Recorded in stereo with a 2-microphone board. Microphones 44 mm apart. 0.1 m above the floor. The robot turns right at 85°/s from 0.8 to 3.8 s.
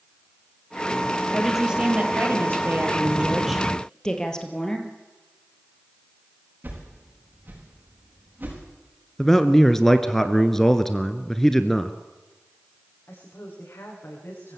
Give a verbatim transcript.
"How did you stand that fight against Clay Avenue, George?" Dick asked of Warner. The Mountaineers liked hot rooms all the time, but he did not. "I suppose they have by this time,"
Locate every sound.
1.3 s a woman speaking: 170° left, 3 m; by 4.9 s 20° left, 3 m
6.6 s a whoosh: 45° right (ahead or behind), 7 m
9.2 s a man speaking: 10° left (ahead or behind), 1.2 m
13.1 s a woman speaking: 65° left (ahead or behind), 9.5 m